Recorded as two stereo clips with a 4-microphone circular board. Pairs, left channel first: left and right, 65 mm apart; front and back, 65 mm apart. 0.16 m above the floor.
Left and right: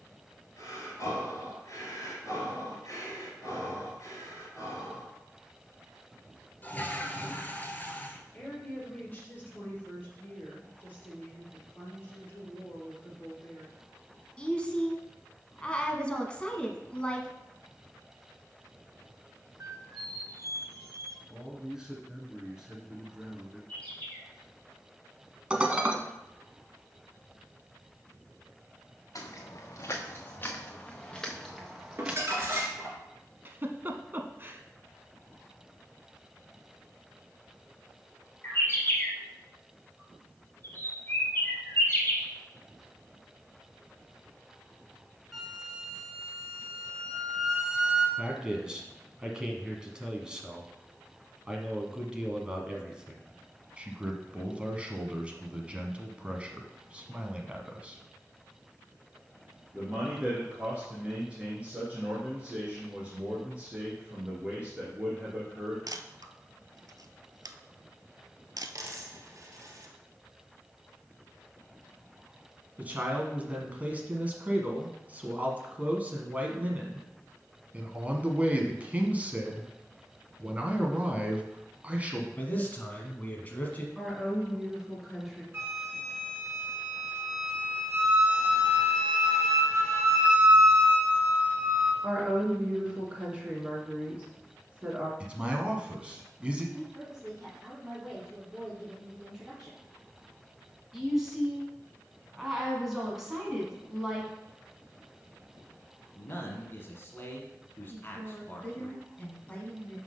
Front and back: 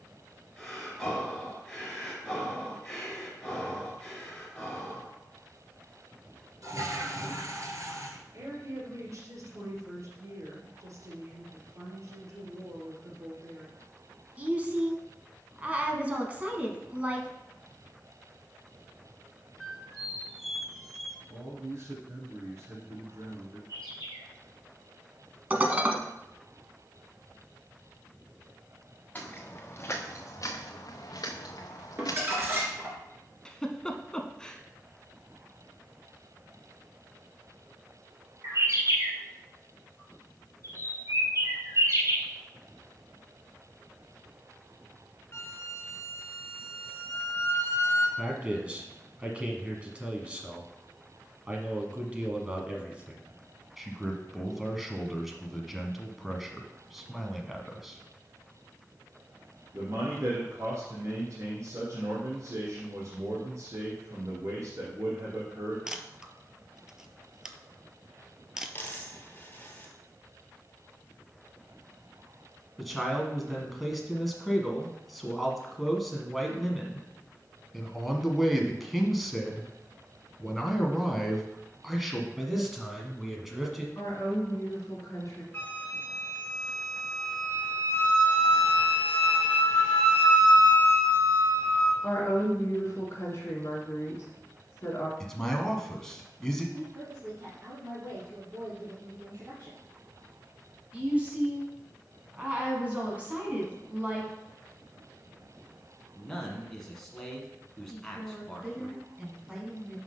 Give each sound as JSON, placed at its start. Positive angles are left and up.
{"t": 0.6, "sound": "breathing", "azimuth_deg": 85, "distance_m": 2.5}
{"t": 6.6, "sound": "a toilet flushing", "azimuth_deg": 150, "distance_m": 1.0}
{"t": 8.3, "sound": "a woman speaking", "azimuth_deg": 155, "distance_m": 2.5}
{"t": 14.4, "sound": "a woman speaking", "azimuth_deg": 140, "distance_m": 1.1}
{"t": 19.6, "sound": "a squeak", "azimuth_deg": -95, "distance_m": 0.8}
{"t": 21.3, "sound": "a man speaking", "azimuth_deg": -165, "distance_m": 2.0}
{"t": 23.7, "sound": "a bird", "azimuth_deg": 165, "distance_m": 3.0}
{"t": 25.5, "sound": "dishes clattering", "azimuth_deg": -145, "distance_m": 0.8}
{"t": 29.1, "sound": "footsteps", "azimuth_deg": 60, "distance_m": 1.7}
{"t": 32.0, "sound": "crumpling", "azimuth_deg": -135, "distance_m": 1.8}
{"t": 33.5, "sound": "a giggle", "azimuth_deg": -70, "distance_m": 0.6}
{"t": 38.4, "sound": "a bird", "azimuth_deg": 145, "distance_m": 2.0}
{"t": 45.3, "sound": "a flute", "azimuth_deg": -5, "distance_m": 1.9}
{"t": 48.2, "sound": "a man speaking", "azimuth_deg": -145, "distance_m": 1.3}
{"t": 53.8, "sound": "a man speaking", "azimuth_deg": -100, "distance_m": 1.0}
{"t": 59.7, "sound": "a man speaking", "azimuth_deg": -160, "distance_m": 1.8}
{"t": 65.9, "sound": "a camera shutter", "azimuth_deg": -100, "distance_m": 0.5}
{"t": 68.8, "sound": "a dropped coin", "azimuth_deg": -60, "distance_m": 1.5}
{"t": 72.8, "sound": "a man speaking", "azimuth_deg": -90, "distance_m": 1.3}
{"t": 77.7, "sound": "a man speaking", "azimuth_deg": -90, "distance_m": 1.1}
{"t": 82.4, "sound": "a man speaking", "azimuth_deg": 95, "distance_m": 1.3}
{"t": 84.0, "sound": "a woman speaking", "azimuth_deg": -5, "distance_m": 2.5}
{"t": 85.5, "sound": "a flute", "azimuth_deg": -55, "distance_m": 2.0}
{"t": 92.0, "sound": "a woman speaking", "azimuth_deg": -30, "distance_m": 1.9}
{"t": 95.2, "sound": "a man speaking", "azimuth_deg": -65, "distance_m": 1.1}
{"t": 96.7, "sound": "a woman speaking", "azimuth_deg": -170, "distance_m": 2.0}
{"t": 100.9, "sound": "a woman speaking", "azimuth_deg": -165, "distance_m": 1.7}
{"t": 106.2, "sound": "a man speaking", "azimuth_deg": 75, "distance_m": 1.5}
{"t": 107.9, "sound": "a woman speaking", "azimuth_deg": 115, "distance_m": 1.6}